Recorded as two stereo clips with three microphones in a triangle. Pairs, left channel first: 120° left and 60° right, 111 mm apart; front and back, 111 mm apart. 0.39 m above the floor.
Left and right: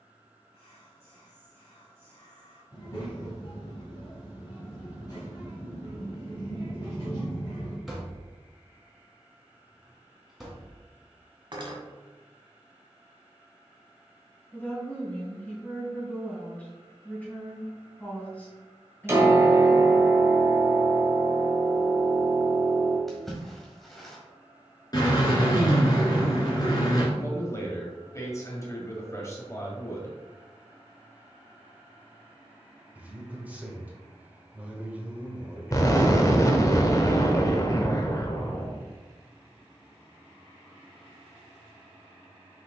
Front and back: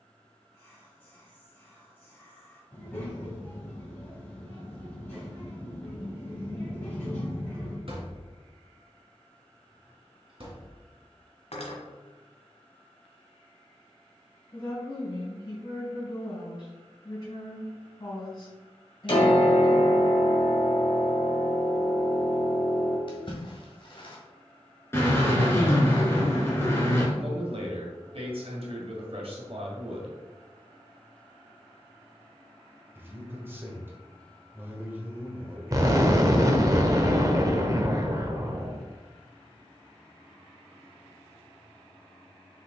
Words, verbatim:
Without moving, he heard her go out, return, pause, and... A moment later, Bates entered with a fresh supply of wood. If you consent, neither you nor it...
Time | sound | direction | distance
0.5 | whispering | 60° left | 2 m
2.7 | a child speaking | 70° left | 2 m
7.9 | a thud | 150° right | 1.9 m
11.5 | cutlery clinking | 15° right | 1.4 m
14.5 | a woman speaking | 45° left | 3 m
19.1 | a piano | straight ahead | 2 m
23.1 | a splash | 30° left | 1.7 m
24.9 | a drill | 65° left | 2.5 m
27.1 | a man speaking | straight behind | 1.8 m
33.0 | a man speaking | 125° right | 1.6 m
35.7 | an explosion | 150° left | 1.0 m